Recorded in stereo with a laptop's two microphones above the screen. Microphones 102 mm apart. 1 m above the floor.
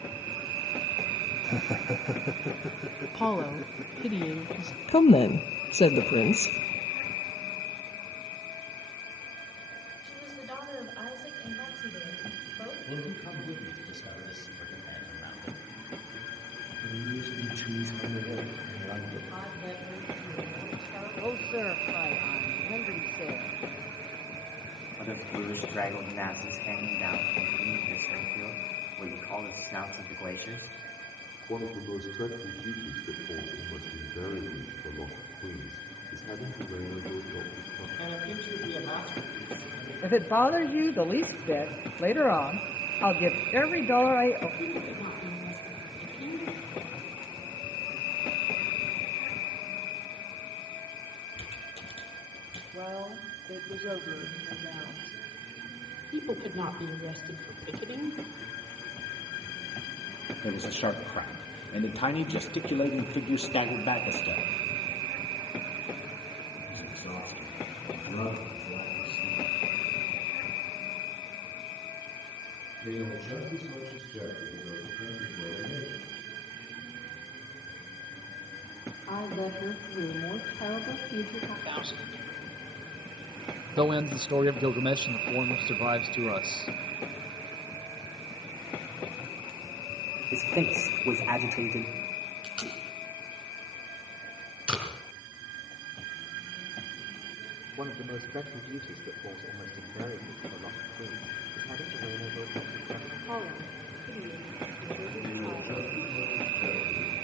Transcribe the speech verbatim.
Paulo, pitying his... Come then, said the prince. She is the daughter of Isaac and Betsy. Both? Will you come with me to Cyrus for the head of the mountain? Please we choose from the hill in London. I've met her. Oh, sir, cried I. When did he say? What of blue straggled masses hanging down from beneath the snowfield, what you call the snouts of the glaciers? One of the most dreadful duties that falls almost invariably to the lot of queens is having to rear a little adopted puppy. And it should be a masterpiece. If it bothers you the least bit, later on, I'll give every dollar I owe. Well, it was over and now. People could not be arrested for picketing. There was a sharp crack, and the tiny gesticulating figure staggered back a step. He was exhausted, drugged with lack of sleep. They know just as much as Jeffrey knows the country where they live. I led her through a more terrible future for thousand. So ends the story of Gilgamesh in the form which survives to us. His face was agitated. One of the most dreadful duties that falls almost invariably to the lot of queens is having to reign over a country. Hollow,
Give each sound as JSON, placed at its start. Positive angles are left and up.
{"t": 1.4, "sound": "laughter", "side_deg": 0, "distance_m": 0.6}
{"t": 3.0, "sound": "a woman speaking", "side_deg": 5, "distance_m": 1.0}
{"t": 4.9, "sound": "a woman speaking", "side_deg": 75, "distance_m": 0.5}
{"t": 10.0, "sound": "a woman speaking", "side_deg": 0, "distance_m": 4.5}
{"t": 12.9, "sound": "a man speaking", "side_deg": 45, "distance_m": 5.5}
{"t": 16.8, "sound": "a man speaking", "side_deg": -30, "distance_m": 4.0}
{"t": 19.3, "sound": "a woman speaking", "side_deg": -5, "distance_m": 5.5}
{"t": 21.2, "sound": "a man speaking", "side_deg": -10, "distance_m": 1.4}
{"t": 25.0, "sound": "a man speaking", "side_deg": 25, "distance_m": 2.5}
{"t": 31.5, "sound": "a man speaking", "side_deg": 50, "distance_m": 3.5}
{"t": 38.0, "sound": "a man speaking", "side_deg": 80, "distance_m": 9.5}
{"t": 40.0, "sound": "a woman speaking", "side_deg": 15, "distance_m": 1.5}
{"t": 44.6, "sound": "a woman speaking", "side_deg": 80, "distance_m": 8.5}
{"t": 51.4, "sound": "a pop", "side_deg": 75, "distance_m": 4.0}
{"t": 52.7, "sound": "a woman speaking", "side_deg": -60, "distance_m": 2.0}
{"t": 56.1, "sound": "a woman speaking", "side_deg": -60, "distance_m": 3.0}
{"t": 60.4, "sound": "a man speaking", "side_deg": 75, "distance_m": 1.8}
{"t": 66.7, "sound": "a man speaking", "side_deg": 85, "distance_m": 9.5}
{"t": 72.8, "sound": "a man speaking", "side_deg": 0, "distance_m": 7.5}
{"t": 79.1, "sound": "a woman speaking", "side_deg": 85, "distance_m": 2.0}
{"t": 81.7, "sound": "a man speaking", "side_deg": -55, "distance_m": 1.6}
{"t": 83.8, "sound": "a man speaking", "side_deg": -50, "distance_m": 0.8}
{"t": 90.3, "sound": "a man speaking", "side_deg": -25, "distance_m": 1.5}
{"t": 92.4, "sound": "tape being pulled", "side_deg": -10, "distance_m": 4.0}
{"t": 97.8, "sound": "a man speaking", "side_deg": -50, "distance_m": 2.5}
{"t": 103.2, "sound": "a woman speaking", "side_deg": -25, "distance_m": 3.0}
{"t": 105.2, "sound": "a man speaking", "side_deg": 25, "distance_m": 9.0}